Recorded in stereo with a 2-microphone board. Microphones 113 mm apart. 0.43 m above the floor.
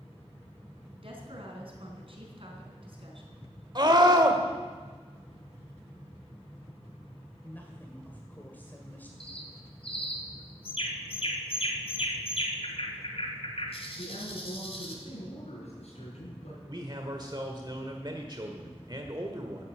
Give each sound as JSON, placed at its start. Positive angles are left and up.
{"t": 0.9, "sound": "a woman speaking", "side_deg": -55, "distance_m": 4.0}
{"t": 3.8, "sound": "a scream", "side_deg": -40, "distance_m": 2.0}
{"t": 7.4, "sound": "a woman speaking", "side_deg": 15, "distance_m": 1.7}
{"t": 9.2, "sound": "a bird", "side_deg": 60, "distance_m": 2.5}
{"t": 13.9, "sound": "a man speaking", "side_deg": 75, "distance_m": 6.0}
{"t": 16.7, "sound": "a man speaking", "side_deg": -40, "distance_m": 1.4}